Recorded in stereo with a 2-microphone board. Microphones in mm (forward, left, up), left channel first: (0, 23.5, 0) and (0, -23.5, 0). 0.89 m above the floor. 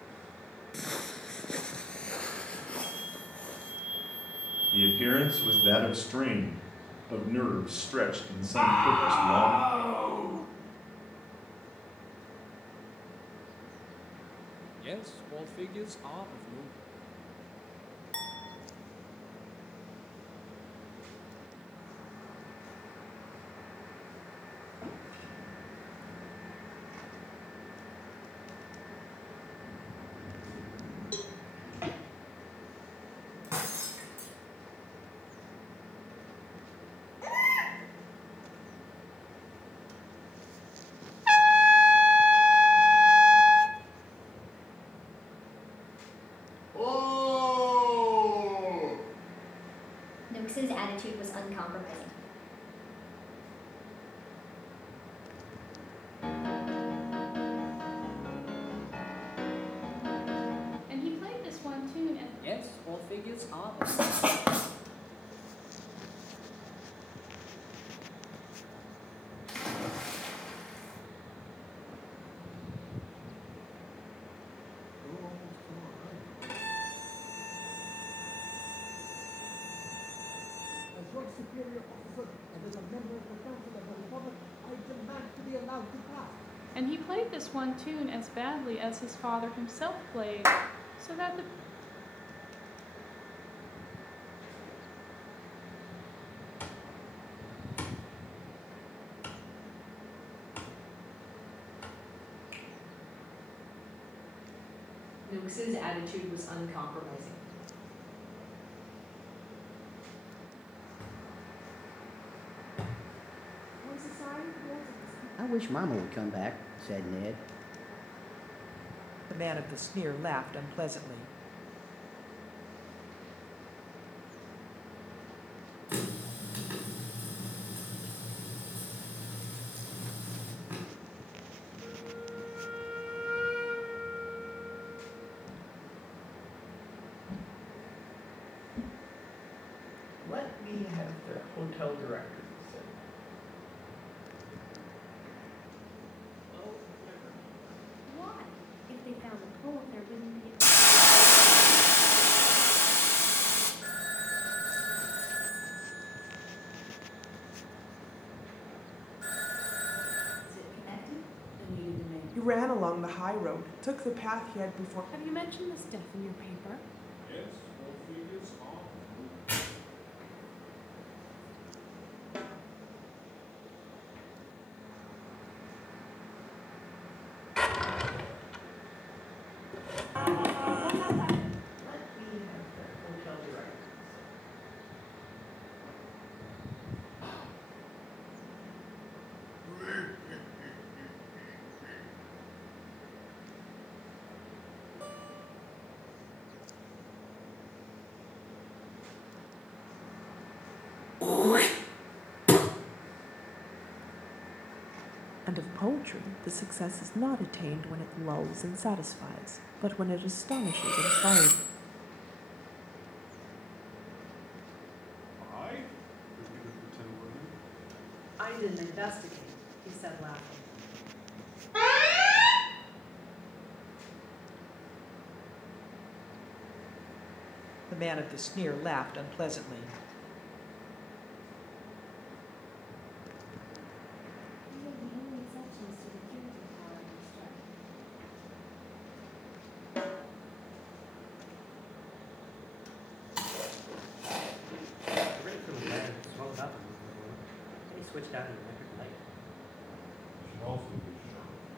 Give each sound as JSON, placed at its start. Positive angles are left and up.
{"t": 0.7, "sound": "footsteps", "side_deg": 5, "distance_m": 0.9}
{"t": 2.8, "sound": "an explosion", "side_deg": -40, "distance_m": 1.0}
{"t": 4.7, "sound": "a man speaking", "side_deg": -15, "distance_m": 2.0}
{"t": 8.6, "sound": "a scream", "side_deg": 20, "distance_m": 1.9}
{"t": 14.8, "sound": "a man speaking", "side_deg": -5, "distance_m": 0.7}
{"t": 18.1, "sound": "a clink", "side_deg": 20, "distance_m": 0.7}
{"t": 24.8, "sound": "a drawer", "side_deg": -65, "distance_m": 2.5}
{"t": 31.1, "sound": "a cowbell", "side_deg": 35, "distance_m": 0.8}
{"t": 33.4, "sound": "breaking glass", "side_deg": -75, "distance_m": 3.0}
{"t": 37.2, "sound": "a baby crying", "side_deg": 80, "distance_m": 2.5}
{"t": 41.3, "sound": "a trumpet", "side_deg": -25, "distance_m": 0.6}
{"t": 46.7, "sound": "a shout", "side_deg": 50, "distance_m": 2.5}
{"t": 50.3, "sound": "a woman speaking", "side_deg": 30, "distance_m": 2.0}
{"t": 56.2, "sound": "a piano", "side_deg": 20, "distance_m": 0.8}
{"t": 60.9, "sound": "a woman speaking", "side_deg": -20, "distance_m": 2.0}
{"t": 62.4, "sound": "a man speaking", "side_deg": 50, "distance_m": 1.4}
{"t": 63.8, "sound": "writing", "side_deg": -30, "distance_m": 1.3}
{"t": 69.5, "sound": "a splash", "side_deg": 15, "distance_m": 1.8}
{"t": 75.0, "sound": "a man speaking", "side_deg": 50, "distance_m": 1.6}
{"t": 76.4, "sound": "a violin", "side_deg": 65, "distance_m": 1.2}
{"t": 81.0, "sound": "a man speaking", "side_deg": 75, "distance_m": 0.9}
{"t": 86.8, "sound": "a woman speaking", "side_deg": -20, "distance_m": 0.9}
{"t": 90.5, "sound": "a clap", "side_deg": -70, "distance_m": 0.6}
{"t": 96.6, "sound": "an alarm clock", "side_deg": 45, "distance_m": 1.1}
{"t": 102.5, "sound": "a finger snap", "side_deg": -70, "distance_m": 3.0}
{"t": 105.3, "sound": "a woman speaking", "side_deg": -35, "distance_m": 2.5}
{"t": 111.0, "sound": "a thud", "side_deg": 40, "distance_m": 4.0}
{"t": 113.8, "sound": "a woman speaking", "side_deg": 15, "distance_m": 1.4}
{"t": 115.4, "sound": "a man speaking", "side_deg": -20, "distance_m": 0.6}
{"t": 119.3, "sound": "a man speaking", "side_deg": -55, "distance_m": 0.7}
{"t": 125.9, "sound": "a running tap", "side_deg": -50, "distance_m": 4.0}
{"t": 131.8, "sound": "a flute", "side_deg": -20, "distance_m": 0.7}
{"t": 135.4, "sound": "a whoosh", "side_deg": 20, "distance_m": 3.0}
{"t": 140.2, "sound": "a man speaking", "side_deg": 50, "distance_m": 3.5}
{"t": 146.5, "sound": "a man speaking", "side_deg": -30, "distance_m": 3.5}
{"t": 148.1, "sound": "a woman speaking", "side_deg": 35, "distance_m": 1.7}
{"t": 150.6, "sound": "a hiss", "side_deg": 60, "distance_m": 0.8}
{"t": 153.8, "sound": "a phone ringing", "side_deg": -15, "distance_m": 4.0}
{"t": 160.4, "sound": "a woman speaking", "side_deg": 55, "distance_m": 3.0}
{"t": 162.3, "sound": "a woman speaking", "side_deg": -10, "distance_m": 1.2}
{"t": 165.1, "sound": "a woman speaking", "side_deg": 40, "distance_m": 0.8}
{"t": 167.2, "sound": "a man speaking", "side_deg": 55, "distance_m": 1.9}
{"t": 169.5, "sound": "tearing paper", "side_deg": 45, "distance_m": 3.5}
{"t": 172.3, "sound": "a snare drum", "side_deg": -25, "distance_m": 1.2}
{"t": 177.6, "sound": "a drawer", "side_deg": 10, "distance_m": 0.8}
{"t": 180.2, "sound": "singing", "side_deg": -45, "distance_m": 0.6}
{"t": 181.7, "sound": "a man speaking", "side_deg": 40, "distance_m": 4.0}
{"t": 187.2, "sound": "whispering", "side_deg": 55, "distance_m": 0.6}
{"t": 189.6, "sound": "laughter", "side_deg": 0, "distance_m": 1.3}
{"t": 195.0, "sound": "a guitar", "side_deg": -45, "distance_m": 1.7}
{"t": 201.2, "sound": "throat clearing", "side_deg": 40, "distance_m": 1.0}
{"t": 205.5, "sound": "a woman speaking", "side_deg": -60, "distance_m": 0.6}
{"t": 210.5, "sound": "cutlery clinking", "side_deg": 15, "distance_m": 0.7}
{"t": 215.4, "sound": "a man speaking", "side_deg": -25, "distance_m": 1.9}
{"t": 218.4, "sound": "a woman speaking", "side_deg": -50, "distance_m": 2.0}
{"t": 221.7, "sound": "an alarm", "side_deg": -30, "distance_m": 4.5}
{"t": 227.9, "sound": "a man speaking", "side_deg": 15, "distance_m": 0.8}
{"t": 234.7, "sound": "a woman speaking", "side_deg": 70, "distance_m": 1.8}
{"t": 240.0, "sound": "a snare drum", "side_deg": 35, "distance_m": 1.3}
{"t": 243.4, "sound": "chewing", "side_deg": -20, "distance_m": 1.8}
{"t": 245.4, "sound": "a man speaking", "side_deg": -55, "distance_m": 1.6}
{"t": 250.4, "sound": "a man speaking", "side_deg": -65, "distance_m": 4.0}